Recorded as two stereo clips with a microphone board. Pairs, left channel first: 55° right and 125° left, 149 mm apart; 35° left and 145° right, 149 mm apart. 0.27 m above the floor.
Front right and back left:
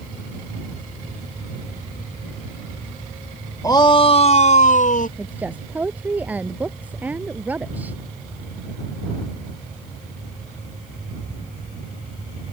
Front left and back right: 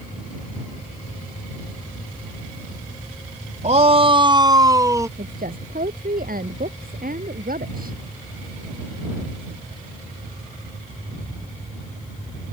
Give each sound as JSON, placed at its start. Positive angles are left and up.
{"t": 3.6, "sound": "a shout", "azimuth_deg": -120}
{"t": 5.2, "sound": "a woman speaking", "azimuth_deg": -155}